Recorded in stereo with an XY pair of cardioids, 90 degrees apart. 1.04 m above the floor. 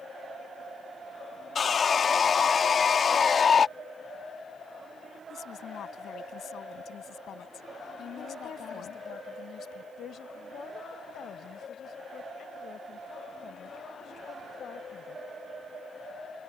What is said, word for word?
This was not very consoling to Missus Bennet. You know that that was the work of the newspapers. Thousands that is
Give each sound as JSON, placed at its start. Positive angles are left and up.
{"t": 1.6, "sound": "sawing", "azimuth_deg": 45}
{"t": 5.3, "sound": "a woman speaking", "azimuth_deg": 70}
{"t": 8.0, "sound": "a woman speaking", "azimuth_deg": 70}
{"t": 10.0, "sound": "a woman speaking", "azimuth_deg": 65}